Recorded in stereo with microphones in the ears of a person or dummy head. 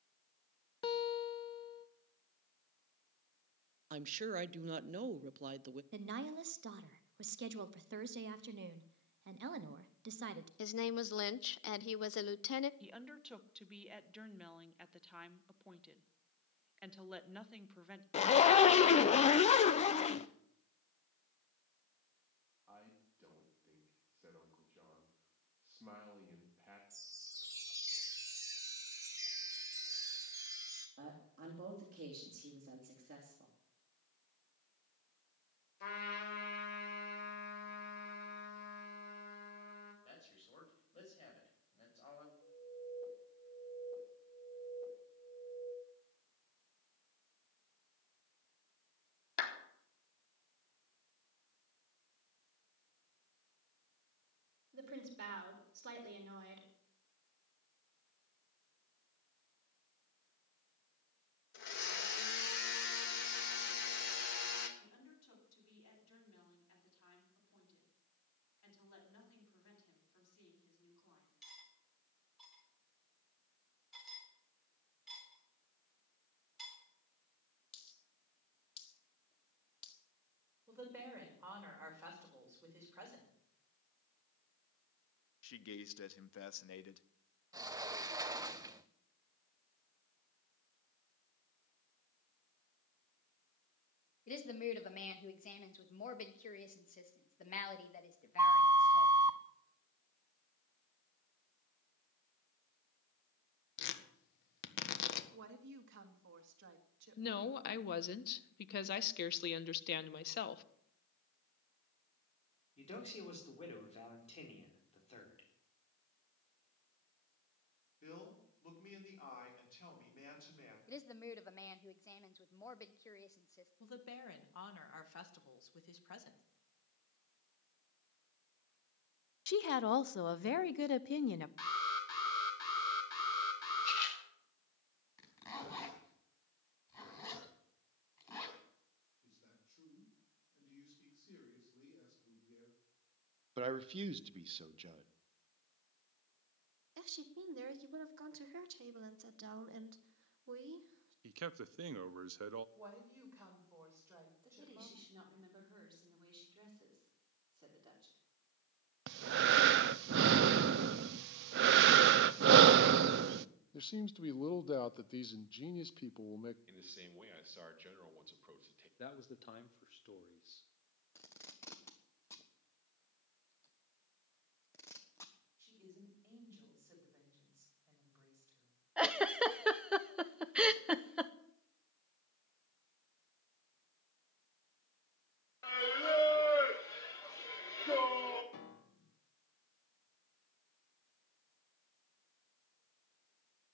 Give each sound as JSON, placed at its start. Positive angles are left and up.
{"t": 0.8, "sound": "a guitar", "side_deg": 30, "distance_m": 1.0}
{"t": 3.9, "sound": "a woman speaking", "side_deg": -45, "distance_m": 0.6}
{"t": 5.9, "sound": "a woman speaking", "side_deg": -55, "distance_m": 0.7}
{"t": 10.6, "sound": "a woman speaking", "side_deg": 65, "distance_m": 0.6}
{"t": 12.8, "sound": "a woman speaking", "side_deg": -5, "distance_m": 1.2}
{"t": 18.1, "sound": "a zipper", "side_deg": 35, "distance_m": 0.6}
{"t": 22.7, "sound": "a man speaking", "side_deg": -5, "distance_m": 2.5}
{"t": 26.9, "sound": "a chime", "side_deg": -10, "distance_m": 1.3}
{"t": 31.0, "sound": "a woman speaking", "side_deg": -45, "distance_m": 3.0}
{"t": 35.8, "sound": "a trumpet", "side_deg": 55, "distance_m": 3.5}
{"t": 40.0, "sound": "a man speaking", "side_deg": 35, "distance_m": 7.0}
{"t": 42.4, "sound": "an alarm", "side_deg": 80, "distance_m": 8.0}
{"t": 49.4, "sound": "a clap", "side_deg": 50, "distance_m": 4.0}
{"t": 54.7, "sound": "a woman speaking", "side_deg": -55, "distance_m": 3.0}
{"t": 61.5, "sound": "a blender", "side_deg": 55, "distance_m": 2.0}
{"t": 64.8, "sound": "a woman speaking", "side_deg": 85, "distance_m": 9.5}
{"t": 71.4, "sound": "cutlery clinking", "side_deg": 0, "distance_m": 3.5}
{"t": 77.7, "sound": "a dropped coin", "side_deg": 30, "distance_m": 1.8}
{"t": 80.7, "sound": "a woman speaking", "side_deg": -10, "distance_m": 6.0}
{"t": 85.4, "sound": "a man speaking", "side_deg": 70, "distance_m": 0.8}
{"t": 87.5, "sound": "a sliding door", "side_deg": -15, "distance_m": 0.7}
{"t": 94.3, "sound": "a woman speaking", "side_deg": 40, "distance_m": 1.8}
{"t": 98.4, "sound": "a flute", "side_deg": -15, "distance_m": 0.7}
{"t": 103.8, "sound": "tearing paper", "side_deg": 60, "distance_m": 1.5}
{"t": 105.3, "sound": "a woman speaking", "side_deg": -60, "distance_m": 1.8}
{"t": 107.2, "sound": "a woman speaking", "side_deg": 50, "distance_m": 1.1}
{"t": 112.8, "sound": "a man speaking", "side_deg": 35, "distance_m": 4.0}
{"t": 118.0, "sound": "a man speaking", "side_deg": 45, "distance_m": 4.5}
{"t": 120.9, "sound": "a woman speaking", "side_deg": 20, "distance_m": 0.8}
{"t": 123.8, "sound": "a woman speaking", "side_deg": 80, "distance_m": 1.9}
{"t": 129.5, "sound": "a woman speaking", "side_deg": 55, "distance_m": 0.6}
{"t": 131.6, "sound": "an alarm", "side_deg": 20, "distance_m": 4.0}
{"t": 133.8, "sound": "a camera shutter", "side_deg": 50, "distance_m": 5.0}
{"t": 135.2, "sound": "a zipper", "side_deg": 15, "distance_m": 4.0}
{"t": 139.2, "sound": "a man speaking", "side_deg": 65, "distance_m": 5.0}
{"t": 143.6, "sound": "a man speaking", "side_deg": -35, "distance_m": 0.8}
{"t": 147.0, "sound": "a woman speaking", "side_deg": -60, "distance_m": 1.1}
{"t": 151.2, "sound": "a man speaking", "side_deg": -80, "distance_m": 0.6}
{"t": 152.8, "sound": "a woman speaking", "side_deg": -10, "distance_m": 6.0}
{"t": 154.4, "sound": "a woman speaking", "side_deg": -20, "distance_m": 5.0}
{"t": 159.1, "sound": "breathing", "side_deg": -60, "distance_m": 0.5}
{"t": 163.7, "sound": "a man speaking", "side_deg": 25, "distance_m": 0.5}
{"t": 166.7, "sound": "a man speaking", "side_deg": -10, "distance_m": 1.9}
{"t": 169.0, "sound": "a man speaking", "side_deg": 35, "distance_m": 0.8}
{"t": 171.2, "sound": "tape being pulled", "side_deg": 15, "distance_m": 1.2}
{"t": 175.6, "sound": "a woman speaking", "side_deg": -10, "distance_m": 6.0}
{"t": 179.0, "sound": "a giggle", "side_deg": -5, "distance_m": 0.6}
{"t": 185.6, "sound": "singing", "side_deg": 15, "distance_m": 1.8}
{"t": 188.5, "sound": "a piano", "side_deg": 60, "distance_m": 1.3}